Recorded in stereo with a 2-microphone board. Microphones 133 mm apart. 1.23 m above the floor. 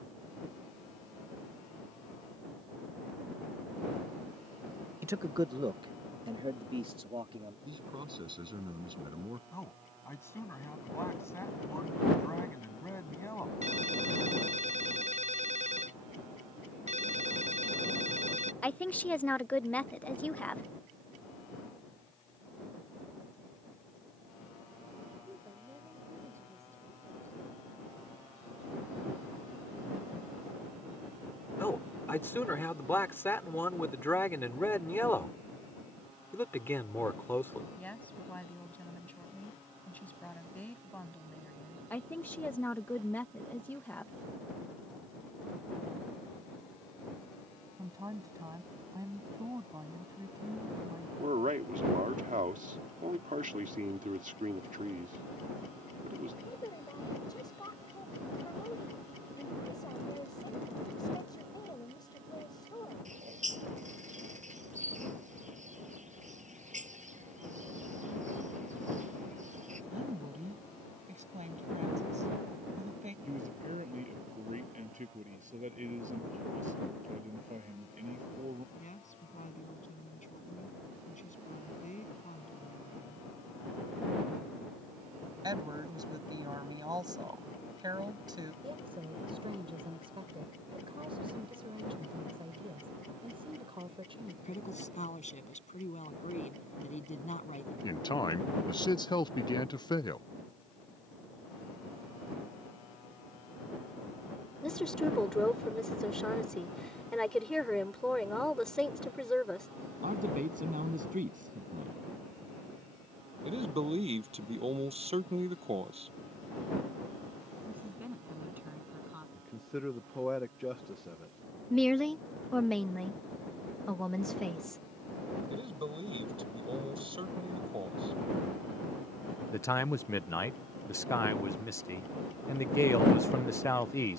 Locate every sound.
5.0 s a man speaking: 20° right (ahead or behind); by 7.5 s 45° right (ahead or behind)
7.7 s a man speaking: 35° right (ahead or behind)
9.5 s a man speaking: 20° left (ahead or behind)
13.6 s a ringtone: 60° right (ahead or behind)
18.6 s a woman speaking: 10° left (ahead or behind)
25.3 s a woman speaking: 20° right (ahead or behind)
31.6 s a man speaking: 15° left (ahead or behind)
37.8 s a woman speaking: 10° left (ahead or behind)
41.9 s a woman speaking: 15° left (ahead or behind)
47.8 s a woman speaking: 25° right (ahead or behind)
51.2 s a man speaking: 75° right (ahead or behind)
56.4 s a woman speaking: 30° left (ahead or behind)
63.0 s a bird: 65° right (ahead or behind)
69.9 s a woman speaking: 60° right (ahead or behind)
73.2 s a man speaking: 70° right (ahead or behind)
78.8 s a woman speaking: 65° left (ahead or behind)
85.4 s a woman speaking: 30° right (ahead or behind)
88.6 s a woman speaking: 40° right (ahead or behind)
94.4 s a woman speaking: 60° left (ahead or behind)
97.8 s a man speaking: 35° left (ahead or behind)
104.6 s a woman speaking: 5° left (ahead or behind)
110.0 s a man speaking: 80° right
113.5 s a man speaking: 50° right (ahead or behind)
117.7 s a woman speaking: 15° right (ahead or behind)
119.3 s a man speaking: centre (ahead or behind)
121.7 s a woman speaking: 5° left (ahead or behind)
125.5 s a man speaking: 40° right (ahead or behind)
129.5 s a man speaking: 20° left (ahead or behind)